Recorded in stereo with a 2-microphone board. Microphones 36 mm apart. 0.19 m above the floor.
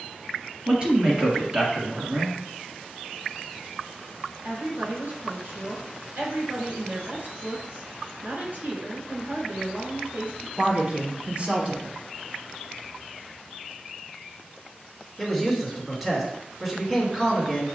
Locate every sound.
0.7 s a man speaking: 30° right (ahead or behind), 1.5 m
4.4 s a woman speaking: 55° right (ahead or behind), 1.9 m
10.6 s a woman speaking: 35° right (ahead or behind), 1.2 m
15.2 s a man speaking: 5° right (ahead or behind), 1.8 m